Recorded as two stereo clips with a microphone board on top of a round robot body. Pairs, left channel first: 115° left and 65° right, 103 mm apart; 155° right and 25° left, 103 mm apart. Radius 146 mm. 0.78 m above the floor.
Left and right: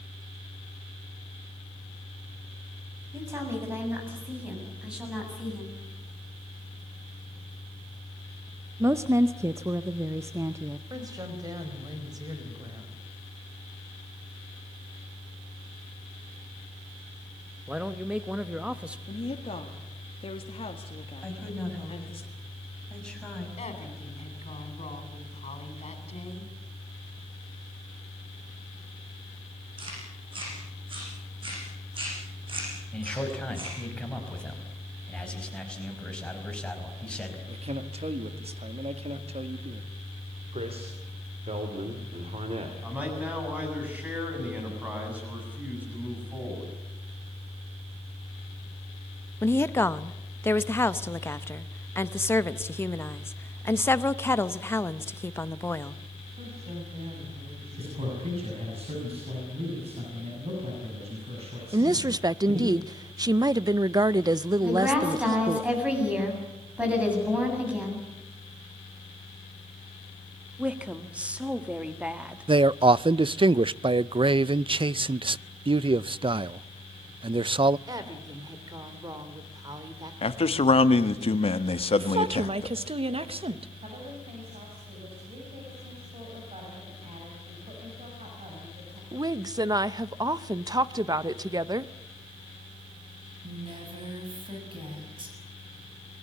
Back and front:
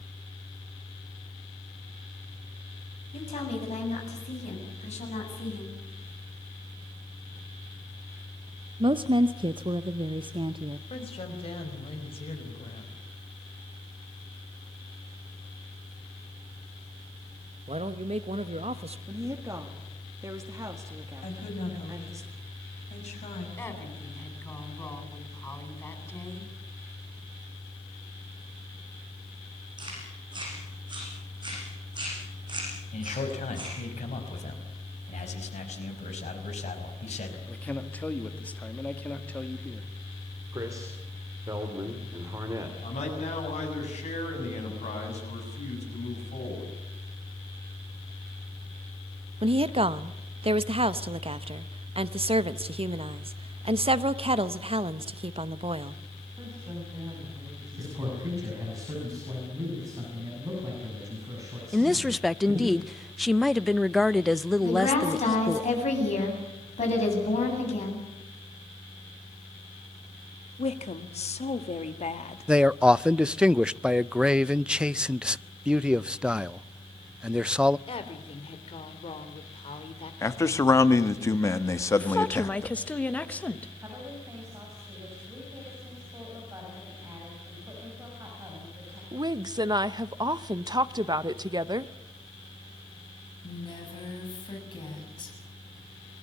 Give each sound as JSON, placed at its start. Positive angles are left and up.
{"t": 3.1, "sound": "a woman speaking", "azimuth_deg": -130, "distance_m": 7.5}
{"t": 8.8, "sound": "a woman speaking", "azimuth_deg": -5, "distance_m": 0.8}
{"t": 10.9, "sound": "a woman speaking", "azimuth_deg": -125, "distance_m": 5.5}
{"t": 17.7, "sound": "a man speaking", "azimuth_deg": 15, "distance_m": 1.2}
{"t": 19.1, "sound": "a woman speaking", "azimuth_deg": 80, "distance_m": 2.0}
{"t": 21.2, "sound": "a woman speaking", "azimuth_deg": -165, "distance_m": 7.0}
{"t": 23.6, "sound": "a woman speaking", "azimuth_deg": 135, "distance_m": 5.0}
{"t": 29.8, "sound": "chewing", "azimuth_deg": -25, "distance_m": 9.5}
{"t": 32.9, "sound": "a man speaking", "azimuth_deg": -165, "distance_m": 4.5}
{"t": 37.5, "sound": "a man speaking", "azimuth_deg": -80, "distance_m": 2.0}
{"t": 40.5, "sound": "a man speaking", "azimuth_deg": -40, "distance_m": 3.0}
{"t": 42.8, "sound": "a man speaking", "azimuth_deg": -145, "distance_m": 8.0}
{"t": 49.4, "sound": "a woman speaking", "azimuth_deg": 45, "distance_m": 1.0}
{"t": 56.4, "sound": "a woman speaking", "azimuth_deg": -40, "distance_m": 8.0}
{"t": 57.8, "sound": "a man speaking", "azimuth_deg": -40, "distance_m": 7.5}
{"t": 61.7, "sound": "a woman speaking", "azimuth_deg": -65, "distance_m": 0.6}
{"t": 64.6, "sound": "a woman speaking", "azimuth_deg": -145, "distance_m": 8.5}
{"t": 70.6, "sound": "a woman speaking", "azimuth_deg": -145, "distance_m": 1.8}
{"t": 72.5, "sound": "a man speaking", "azimuth_deg": -55, "distance_m": 0.5}
{"t": 77.9, "sound": "a woman speaking", "azimuth_deg": -125, "distance_m": 2.5}
{"t": 80.2, "sound": "a man speaking", "azimuth_deg": 140, "distance_m": 1.5}
{"t": 82.0, "sound": "a woman speaking", "azimuth_deg": -80, "distance_m": 1.3}
{"t": 83.8, "sound": "a woman speaking", "azimuth_deg": -40, "distance_m": 7.0}
{"t": 89.1, "sound": "a woman speaking", "azimuth_deg": -20, "distance_m": 1.0}
{"t": 93.4, "sound": "a woman speaking", "azimuth_deg": -110, "distance_m": 7.0}